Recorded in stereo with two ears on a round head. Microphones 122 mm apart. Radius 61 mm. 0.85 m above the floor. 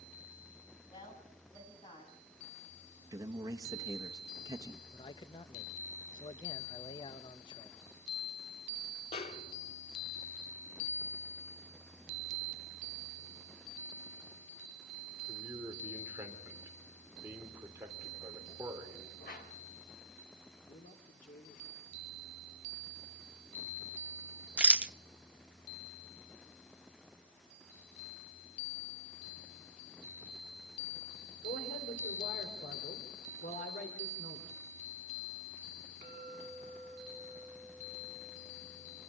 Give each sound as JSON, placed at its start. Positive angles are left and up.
{"t": 0.9, "sound": "a woman speaking", "side_deg": 35, "distance_m": 8.0}
{"t": 3.1, "sound": "a man speaking", "side_deg": -25, "distance_m": 1.0}
{"t": 4.9, "sound": "a man speaking", "side_deg": 35, "distance_m": 0.6}
{"t": 9.1, "sound": "a snare drum", "side_deg": 50, "distance_m": 0.9}
{"t": 15.3, "sound": "a man speaking", "side_deg": -15, "distance_m": 3.0}
{"t": 19.2, "sound": "a whoosh", "side_deg": 70, "distance_m": 3.5}
{"t": 20.6, "sound": "a man speaking", "side_deg": 65, "distance_m": 2.5}
{"t": 24.6, "sound": "a rattle", "side_deg": -10, "distance_m": 0.5}
{"t": 31.4, "sound": "a man speaking", "side_deg": 75, "distance_m": 3.0}
{"t": 36.0, "sound": "a clink", "side_deg": -55, "distance_m": 6.0}